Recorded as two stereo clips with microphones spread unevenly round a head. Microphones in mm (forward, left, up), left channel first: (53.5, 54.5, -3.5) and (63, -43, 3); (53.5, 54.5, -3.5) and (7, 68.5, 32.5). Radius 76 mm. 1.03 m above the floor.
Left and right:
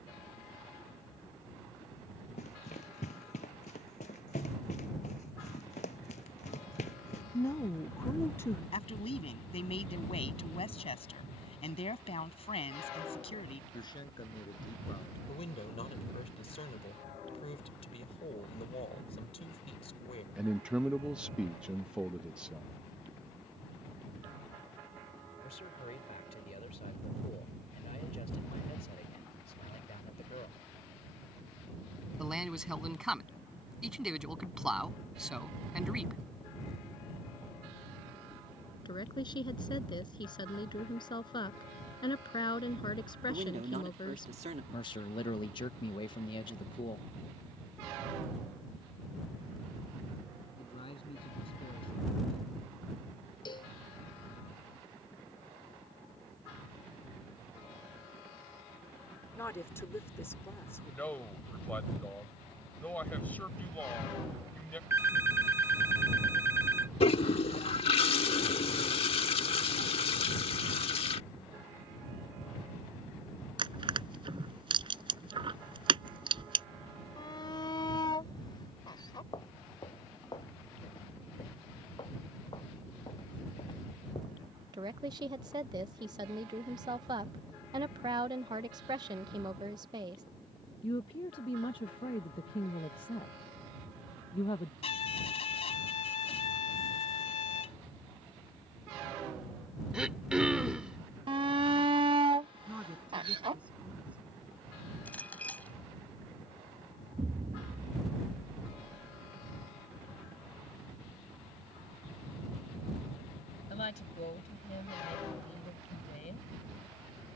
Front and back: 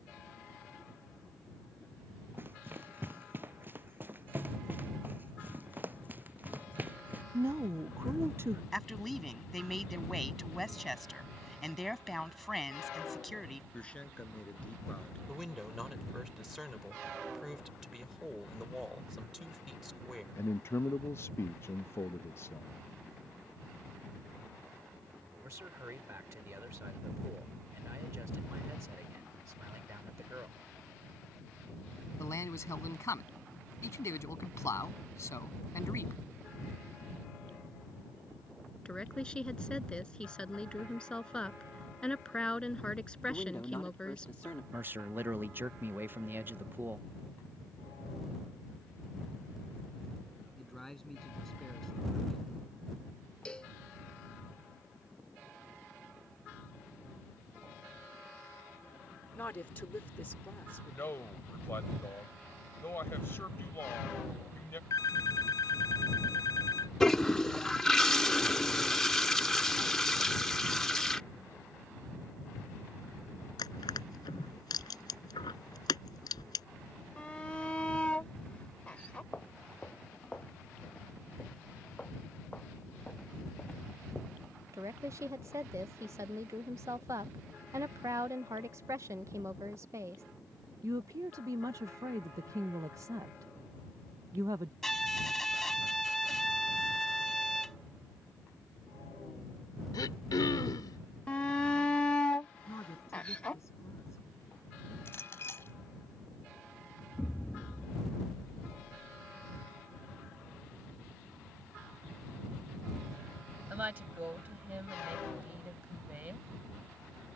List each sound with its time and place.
2.4 s running footsteps: 130° left; by 7.2 s 120° left
7.3 s a woman speaking: 95° left
8.7 s a woman speaking: 75° left
13.7 s a man speaking: 55° left
15.3 s a man speaking: 80° left
20.4 s a man speaking: 5° right
25.4 s a man speaking: 140° left
32.2 s a man speaking: straight ahead
38.9 s a woman speaking: 55° left
43.3 s a man speaking: 85° right
44.7 s a man speaking: 95° left
50.6 s a man speaking: 70° left
53.5 s a cowbell: 55° left
59.4 s a woman speaking: 30° left
60.9 s a man speaking: 25° left
64.9 s a phone ringing: 20° right
67.0 s a toilet flushing: 90° left
73.6 s crushing: 65° right
77.2 s a shout: 55° left
79.3 s footsteps: 50° left; by 84.4 s 60° left
84.7 s a woman speaking: 130° right
90.8 s a woman speaking: 135° left
94.8 s a violin: 85° left
99.9 s throat clearing: 10° right
101.3 s a shout: 60° right
102.7 s a woman speaking: 10° right
105.0 s a clink: 20° left
107.1 s an explosion: 115° right
113.7 s a woman speaking: 120° left